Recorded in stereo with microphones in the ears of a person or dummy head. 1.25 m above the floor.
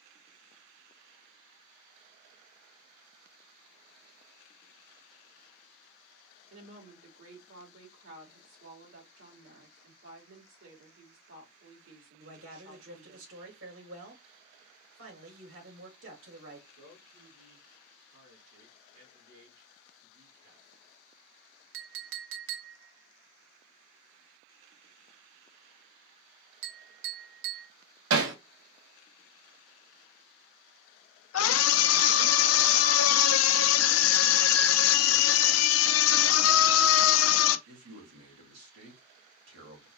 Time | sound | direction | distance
6.5 | a woman speaking | 75° right (ahead or behind) | 2.5 m
12.2 | a man speaking | 75° right (ahead or behind) | 3 m
16.8 | a man speaking | 70° right (ahead or behind) | 2.5 m
21.7 | a clink | 60° right (ahead or behind) | 0.7 m
28.1 | hammering | 65° right (ahead or behind) | 1.3 m
31.3 | a scream | 85° left | 0.8 m
37.7 | a man speaking | 70° right (ahead or behind) | 2.5 m